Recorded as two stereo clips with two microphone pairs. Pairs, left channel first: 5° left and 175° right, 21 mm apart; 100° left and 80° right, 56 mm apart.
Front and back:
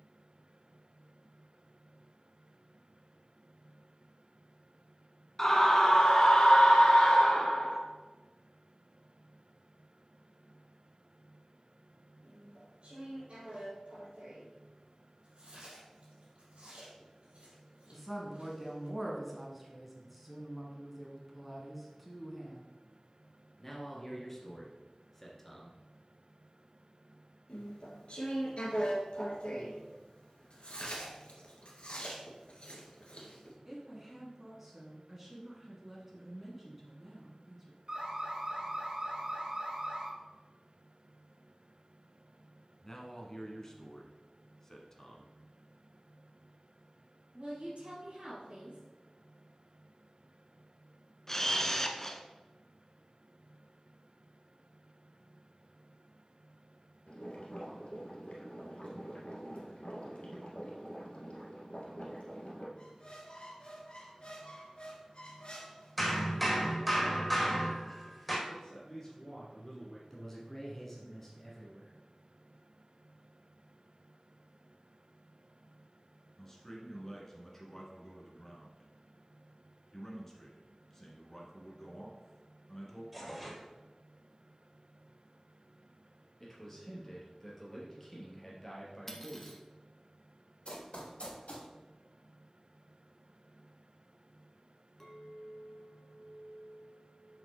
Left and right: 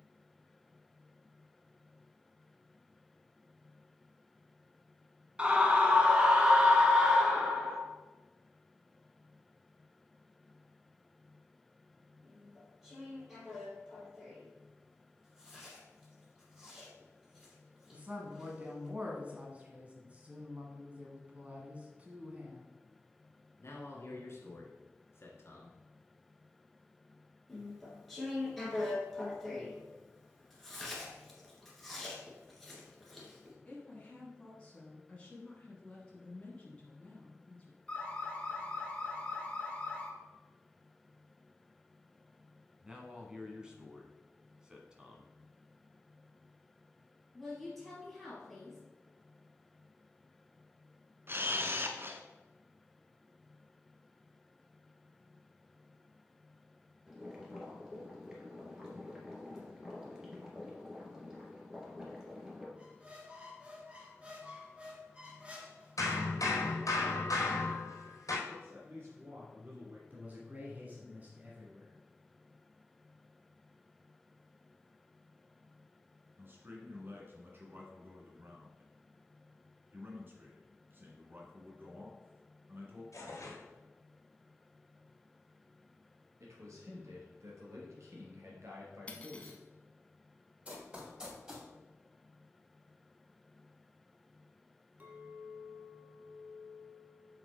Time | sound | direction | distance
5.4 | a scream | 35° right | 1.1 m
12.2 | chewing | 160° right | 3.5 m
17.9 | a woman speaking | 90° right | 1.3 m
23.6 | a man speaking | 85° left | 2 m
27.5 | chewing | 10° left | 1.8 m
33.6 | a woman speaking | 130° left | 1.5 m
37.9 | an alarm | 160° left | 1.5 m
42.8 | a man speaking | 25° right | 1.2 m
47.3 | a woman speaking | 175° right | 3 m
51.3 | a camera shutter | 55° right | 0.7 m
57.1 | boiling | 5° right | 1.9 m
62.8 | a squeak | 15° right | 1.4 m
66.0 | hammering | 95° left | 2.0 m
68.5 | a man speaking | 65° right | 1.7 m
70.1 | a man speaking | 60° right | 1.2 m
76.4 | a man speaking | 60° right | 1.8 m
83.1 | tearing paper | 95° left | 2 m
86.4 | a man speaking | 70° right | 3 m
89.1 | cutlery clinking | 80° left | 0.9 m
90.7 | running footsteps | 15° right | 3 m
95.0 | a clink | 55° right | 1.3 m